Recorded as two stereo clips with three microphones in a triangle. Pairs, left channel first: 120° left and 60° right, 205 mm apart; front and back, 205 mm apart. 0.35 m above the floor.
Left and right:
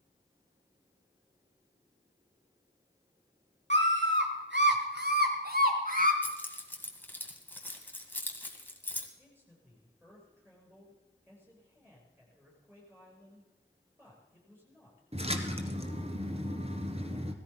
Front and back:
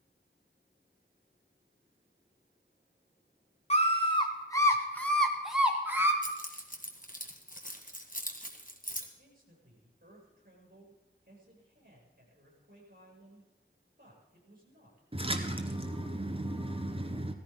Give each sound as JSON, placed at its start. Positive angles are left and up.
{"t": 3.7, "sound": "a scream", "azimuth_deg": -55, "distance_m": 3.0}
{"t": 6.2, "sound": "keys jangling", "azimuth_deg": 40, "distance_m": 1.9}
{"t": 9.2, "sound": "a man speaking", "azimuth_deg": -140, "distance_m": 6.5}
{"t": 15.1, "sound": "a splash", "azimuth_deg": -115, "distance_m": 1.4}